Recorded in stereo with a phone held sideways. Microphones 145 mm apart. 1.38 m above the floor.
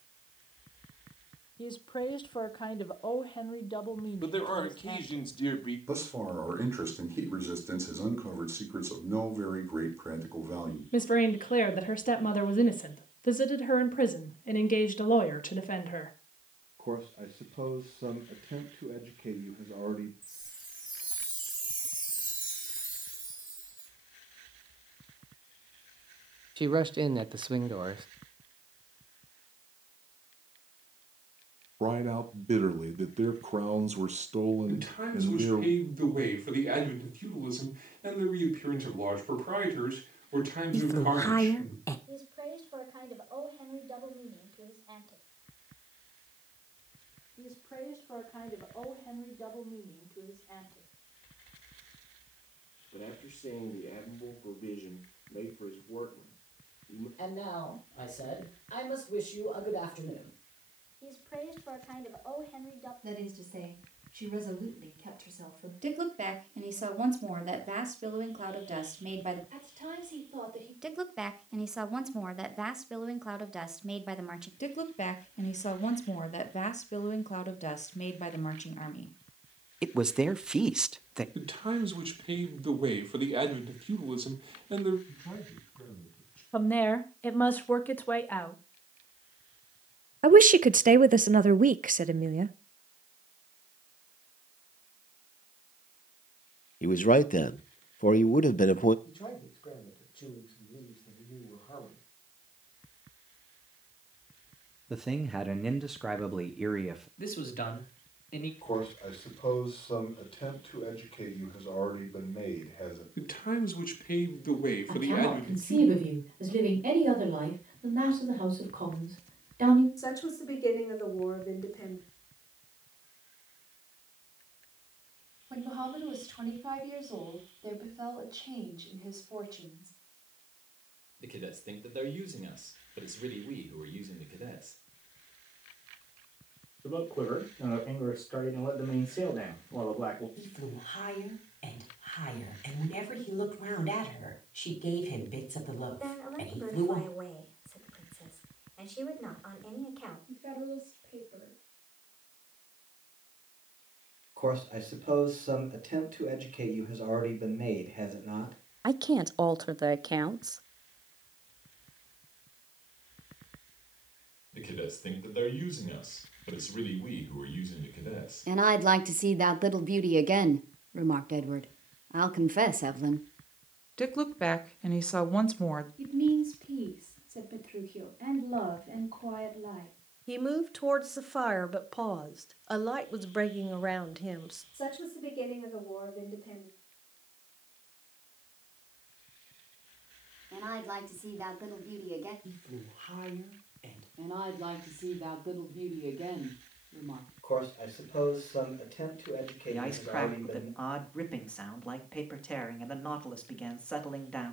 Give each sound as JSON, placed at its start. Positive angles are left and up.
{"t": 1.6, "sound": "a woman speaking", "side_deg": 30, "distance_m": 1.1}
{"t": 4.2, "sound": "a man speaking", "side_deg": 35, "distance_m": 2.5}
{"t": 5.9, "sound": "a man speaking", "side_deg": -20, "distance_m": 4.5}
{"t": 10.9, "sound": "a woman speaking", "side_deg": 65, "distance_m": 2.0}
{"t": 16.8, "sound": "a man speaking", "side_deg": -85, "distance_m": 1.7}
{"t": 20.2, "sound": "a chime", "side_deg": 65, "distance_m": 3.5}
{"t": 26.6, "sound": "a man speaking", "side_deg": -35, "distance_m": 0.7}
{"t": 31.8, "sound": "a man speaking", "side_deg": -50, "distance_m": 1.1}
{"t": 34.7, "sound": "a man speaking", "side_deg": -80, "distance_m": 8.0}
{"t": 40.7, "sound": "a woman speaking", "side_deg": 20, "distance_m": 1.2}
{"t": 42.1, "sound": "a woman speaking", "side_deg": -30, "distance_m": 5.0}
{"t": 47.4, "sound": "a woman speaking", "side_deg": 10, "distance_m": 4.5}
{"t": 52.9, "sound": "a man speaking", "side_deg": 65, "distance_m": 4.0}
{"t": 57.2, "sound": "a man speaking", "side_deg": 65, "distance_m": 6.0}
{"t": 61.0, "sound": "a woman speaking", "side_deg": 0, "distance_m": 5.5}
{"t": 63.0, "sound": "a woman speaking", "side_deg": -80, "distance_m": 8.0}
{"t": 65.8, "sound": "a woman speaking", "side_deg": -60, "distance_m": 3.5}
{"t": 69.5, "sound": "a woman speaking", "side_deg": -65, "distance_m": 6.5}
{"t": 70.8, "sound": "a woman speaking", "side_deg": -5, "distance_m": 1.9}
{"t": 74.6, "sound": "a woman speaking", "side_deg": 55, "distance_m": 1.5}
{"t": 79.8, "sound": "a woman speaking", "side_deg": -5, "distance_m": 0.7}
{"t": 81.3, "sound": "a man speaking", "side_deg": -40, "distance_m": 2.5}
{"t": 85.1, "sound": "a man speaking", "side_deg": 10, "distance_m": 8.0}
{"t": 86.5, "sound": "a woman speaking", "side_deg": 10, "distance_m": 1.8}
{"t": 90.2, "sound": "a woman speaking", "side_deg": -65, "distance_m": 0.7}
{"t": 96.8, "sound": "a man speaking", "side_deg": 65, "distance_m": 0.7}
{"t": 99.0, "sound": "a man speaking", "side_deg": 35, "distance_m": 6.5}
{"t": 104.9, "sound": "a man speaking", "side_deg": -5, "distance_m": 0.9}
{"t": 107.2, "sound": "a man speaking", "side_deg": 80, "distance_m": 3.5}
{"t": 108.6, "sound": "a man speaking", "side_deg": 40, "distance_m": 6.5}
{"t": 113.2, "sound": "a man speaking", "side_deg": 80, "distance_m": 2.5}
{"t": 114.9, "sound": "a woman speaking", "side_deg": -80, "distance_m": 5.5}
{"t": 120.0, "sound": "a woman speaking", "side_deg": 25, "distance_m": 5.0}
{"t": 125.5, "sound": "a woman speaking", "side_deg": -25, "distance_m": 7.0}
{"t": 131.2, "sound": "a man speaking", "side_deg": -70, "distance_m": 3.5}
{"t": 136.8, "sound": "a man speaking", "side_deg": 5, "distance_m": 5.5}
{"t": 140.4, "sound": "a woman speaking", "side_deg": 60, "distance_m": 7.0}
{"t": 146.0, "sound": "a woman speaking", "side_deg": 0, "distance_m": 8.5}
{"t": 150.3, "sound": "a woman speaking", "side_deg": -75, "distance_m": 5.5}
{"t": 154.4, "sound": "a man speaking", "side_deg": -70, "distance_m": 4.5}
{"t": 158.8, "sound": "a woman speaking", "side_deg": -25, "distance_m": 0.6}
{"t": 164.5, "sound": "a man speaking", "side_deg": 65, "distance_m": 7.5}
{"t": 168.5, "sound": "a woman speaking", "side_deg": -70, "distance_m": 1.0}
{"t": 174.0, "sound": "a woman speaking", "side_deg": 5, "distance_m": 1.3}
{"t": 176.0, "sound": "a woman speaking", "side_deg": -85, "distance_m": 4.5}
{"t": 180.3, "sound": "a woman speaking", "side_deg": 0, "distance_m": 1.3}
{"t": 184.7, "sound": "a woman speaking", "side_deg": 35, "distance_m": 4.5}
{"t": 190.5, "sound": "a woman speaking", "side_deg": -20, "distance_m": 3.5}
{"t": 192.4, "sound": "a woman speaking", "side_deg": -70, "distance_m": 5.5}
{"t": 194.2, "sound": "a woman speaking", "side_deg": -45, "distance_m": 3.0}
{"t": 197.4, "sound": "a man speaking", "side_deg": 60, "distance_m": 7.0}
{"t": 199.7, "sound": "a man speaking", "side_deg": 10, "distance_m": 3.0}